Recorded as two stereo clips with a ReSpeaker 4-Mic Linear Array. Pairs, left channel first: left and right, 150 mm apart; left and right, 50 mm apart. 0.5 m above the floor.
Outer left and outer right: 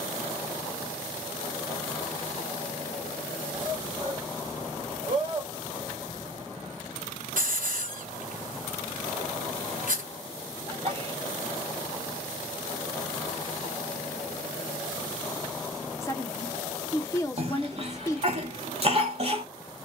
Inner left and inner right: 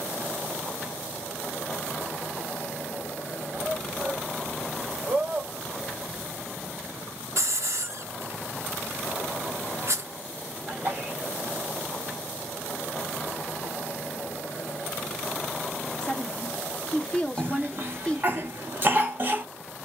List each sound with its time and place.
3.5 s a shout: 35° right (ahead or behind), 1.3 m; by 6.8 s 40° right (ahead or behind), 2.5 m
7.4 s a hiss: 60° right (ahead or behind), 1.2 m
10.7 s a sneeze: 35° right (ahead or behind), 3.5 m
16.0 s a woman speaking: 20° left (ahead or behind), 1.0 m
17.4 s a cough: 40° right (ahead or behind), 1.7 m